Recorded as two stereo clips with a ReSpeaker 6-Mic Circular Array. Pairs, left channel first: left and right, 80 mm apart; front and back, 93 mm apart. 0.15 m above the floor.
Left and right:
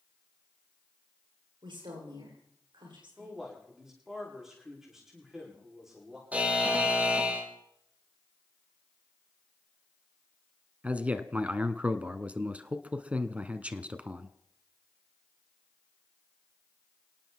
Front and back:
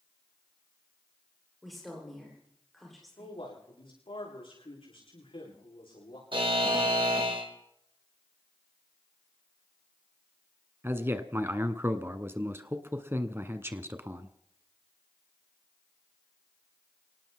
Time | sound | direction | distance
1.6 | a woman speaking | 90° right | 9 m
3.2 | a man speaking | 5° right | 9 m
6.3 | a buzzer | 160° right | 4 m
10.8 | a man speaking | 145° right | 1.1 m